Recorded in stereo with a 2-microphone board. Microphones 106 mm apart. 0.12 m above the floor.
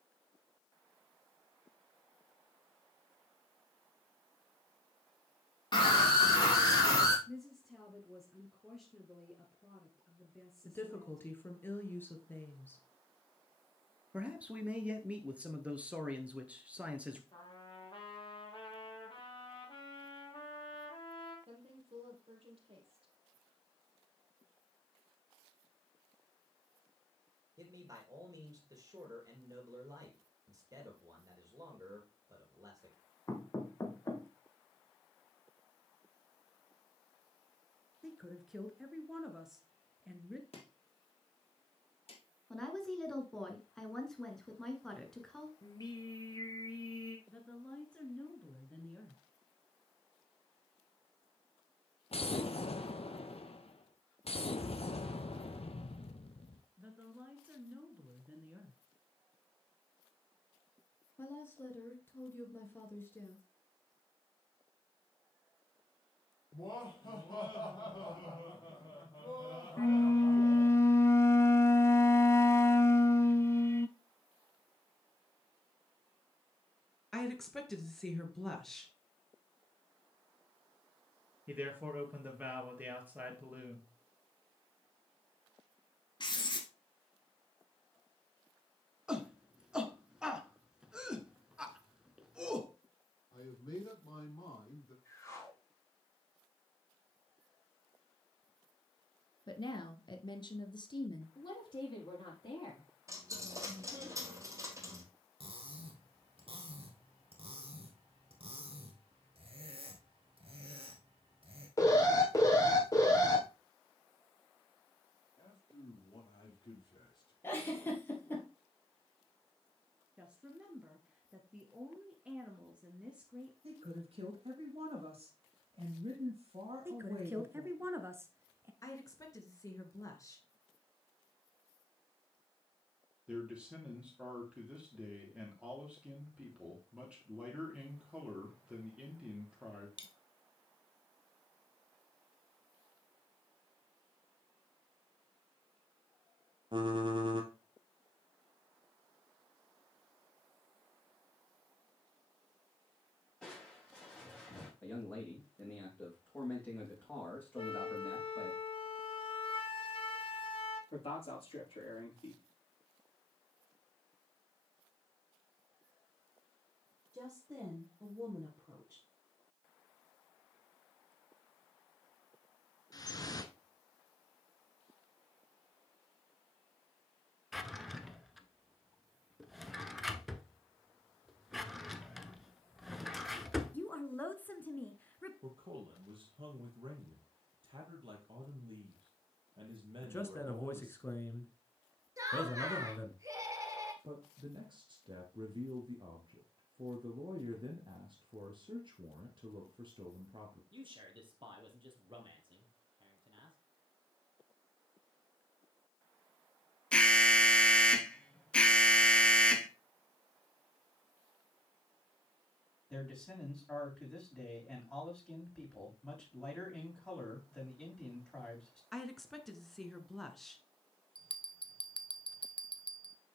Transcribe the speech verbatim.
Missus Talbot was unquestionably a product of the best society. The difficulty from ill use of names. Perhaps we may yet meet with some of those saurians which science has... Something full of urgent haste. Give me by all means the shorter and nobler life, instead of one that is longer, but of less... They could have killed every one of us, and rid... When I was a little boy, I once went with my father to call me that the lights are nobler than the earth. That the lights are nobler than the earth. My last letter told you of my father's death. I had expected to see her blush. He therefore opened the valve of the outside balloon. I have made up my mind that... But now, at mention of the Steeman... What if David were not there? After what I've confessed... Just remember that the only animals in this great... They could have killed every one of us and ridden far away. They could have killed before. every one of us. I had expected to see her blush. Their descendants are to this day an olive-skinned people, much lighter in color than the Indian tribe. A young lady, in the act of tormenting a guitar strung about her neck by a... Her thoughts outstripped her erring feet. Just then, a woman approached. Loathsome to me. For Colin was hung with raiment, tattered like autumn leaves, and his men Just then a voice exclaimed, "There's another one then." But the next step revealed the object, for the lawyer then asked for a search warrant to look for stolen property. You sure this spy wasn't just romancing? Harrington asked. Their descendants are to this day an olive-skinned people, much lighter in color than the Indian tribes. I had expected to see her blush.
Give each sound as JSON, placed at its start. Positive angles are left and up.
{"t": 5.7, "sound": "a scream", "side_deg": 50, "distance_m": 5.5}
{"t": 7.3, "sound": "a woman speaking", "side_deg": 0, "distance_m": 1.9}
{"t": 10.7, "sound": "a woman speaking", "side_deg": 20, "distance_m": 2.0}
{"t": 14.1, "sound": "a man speaking", "side_deg": -15, "distance_m": 1.9}
{"t": 17.3, "sound": "a trumpet", "side_deg": 50, "distance_m": 3.0}
{"t": 21.5, "sound": "a woman speaking", "side_deg": -65, "distance_m": 3.0}
{"t": 27.6, "sound": "a man speaking", "side_deg": -35, "distance_m": 3.5}
{"t": 33.3, "sound": "knocking", "side_deg": 30, "distance_m": 1.4}
{"t": 38.0, "sound": "a woman speaking", "side_deg": -5, "distance_m": 1.3}
{"t": 40.5, "sound": "chopping", "side_deg": 65, "distance_m": 3.5}
{"t": 42.5, "sound": "a woman speaking", "side_deg": 5, "distance_m": 1.4}
{"t": 45.6, "sound": "singing", "side_deg": 40, "distance_m": 1.6}
{"t": 47.3, "sound": "a woman speaking", "side_deg": 10, "distance_m": 1.6}
{"t": 52.1, "sound": "an explosion", "side_deg": 70, "distance_m": 0.9}
{"t": 56.8, "sound": "a woman speaking", "side_deg": -15, "distance_m": 1.8}
{"t": 61.2, "sound": "a woman speaking", "side_deg": 20, "distance_m": 2.0}
{"t": 66.5, "sound": "laughter", "side_deg": 45, "distance_m": 4.0}
{"t": 69.8, "sound": "a flute", "side_deg": 25, "distance_m": 0.6}
{"t": 77.1, "sound": "a woman speaking", "side_deg": 5, "distance_m": 2.5}
{"t": 81.5, "sound": "a man speaking", "side_deg": -15, "distance_m": 2.5}
{"t": 86.2, "sound": "writing", "side_deg": 45, "distance_m": 1.7}
{"t": 89.1, "sound": "a shout", "side_deg": -10, "distance_m": 1.4}
{"t": 93.3, "sound": "a man speaking", "side_deg": 40, "distance_m": 4.0}
{"t": 95.0, "sound": "a whoosh", "side_deg": 25, "distance_m": 4.0}
{"t": 99.5, "sound": "a woman speaking", "side_deg": 45, "distance_m": 1.5}
{"t": 101.3, "sound": "a woman speaking", "side_deg": 45, "distance_m": 5.5}
{"t": 103.1, "sound": "a dropped coin", "side_deg": -30, "distance_m": 1.6}
{"t": 105.4, "sound": "cutlery clinking", "side_deg": -65, "distance_m": 3.0}
{"t": 111.8, "sound": "an alarm", "side_deg": 30, "distance_m": 2.5}
{"t": 115.4, "sound": "a man speaking", "side_deg": 50, "distance_m": 4.5}
{"t": 117.4, "sound": "a giggle", "side_deg": 20, "distance_m": 3.0}
{"t": 120.2, "sound": "a woman speaking", "side_deg": -10, "distance_m": 1.7}
{"t": 123.6, "sound": "a woman speaking", "side_deg": -65, "distance_m": 4.0}
{"t": 126.8, "sound": "a woman speaking", "side_deg": -25, "distance_m": 1.2}
{"t": 128.8, "sound": "a woman speaking", "side_deg": 30, "distance_m": 2.0}
{"t": 133.3, "sound": "a man speaking", "side_deg": -10, "distance_m": 3.5}
{"t": 140.0, "sound": "a dropped coin", "side_deg": 55, "distance_m": 1.7}
{"t": 146.7, "sound": "typing on a keyboard", "side_deg": -50, "distance_m": 1.3}
{"t": 153.4, "sound": "crushing", "side_deg": 10, "distance_m": 4.5}
{"t": 154.8, "sound": "a man speaking", "side_deg": 15, "distance_m": 5.5}
{"t": 157.6, "sound": "a flute", "side_deg": 60, "distance_m": 1.3}
{"t": 160.9, "sound": "a man speaking", "side_deg": 60, "distance_m": 6.0}
{"t": 167.1, "sound": "a woman speaking", "side_deg": -20, "distance_m": 2.5}
{"t": 172.9, "sound": "dripping", "side_deg": 35, "distance_m": 0.9}
{"t": 177.5, "sound": "a drawer", "side_deg": 0, "distance_m": 0.8}
{"t": 183.7, "sound": "a woman speaking", "side_deg": 15, "distance_m": 1.1}
{"t": 185.4, "sound": "a man speaking", "side_deg": -55, "distance_m": 2.5}
{"t": 190.0, "sound": "a man speaking", "side_deg": 25, "distance_m": 1.3}
{"t": 192.2, "sound": "laughter", "side_deg": -30, "distance_m": 1.6}
{"t": 194.0, "sound": "a man speaking", "side_deg": -50, "distance_m": 1.8}
{"t": 200.7, "sound": "a man speaking", "side_deg": -50, "distance_m": 2.5}
{"t": 206.9, "sound": "an alarm", "side_deg": 10, "distance_m": 0.8}
{"t": 212.9, "sound": "a man speaking", "side_deg": 10, "distance_m": 6.0}
{"t": 218.9, "sound": "a woman speaking", "side_deg": 0, "distance_m": 1.3}
{"t": 221.2, "sound": "a bell", "side_deg": 55, "distance_m": 0.6}